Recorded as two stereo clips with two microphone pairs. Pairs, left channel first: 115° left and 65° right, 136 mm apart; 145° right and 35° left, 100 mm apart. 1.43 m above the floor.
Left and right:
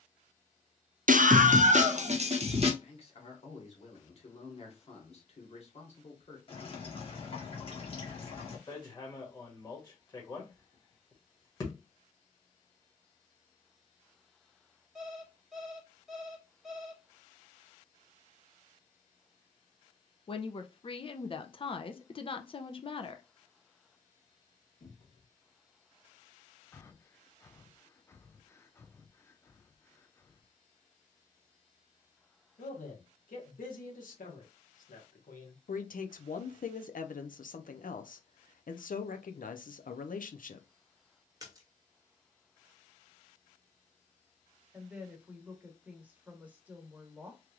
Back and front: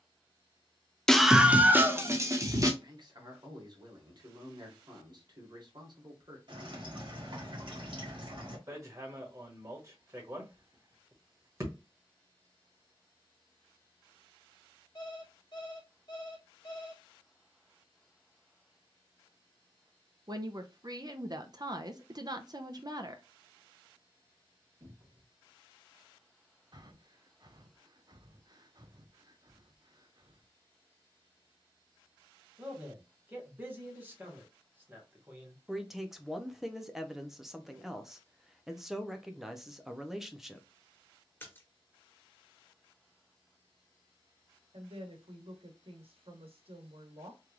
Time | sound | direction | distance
1.1 | a scream | 60° right | 0.5 m
2.8 | a man speaking | 75° left | 1.6 m
6.5 | dripping | 70° left | 1.4 m
8.7 | hammering | 75° left | 1.4 m
14.9 | an alarm clock | 150° right | 1.3 m
20.3 | a woman speaking | 75° left | 0.6 m
24.8 | a cupboard door | 80° left | 1.8 m
26.7 | breathing | 55° left | 0.5 m
32.6 | a man speaking | 105° left | 1.7 m
35.7 | a man speaking | 120° left | 0.7 m
41.4 | a splash | 100° right | 1.1 m
44.7 | a woman speaking | 15° left | 1.2 m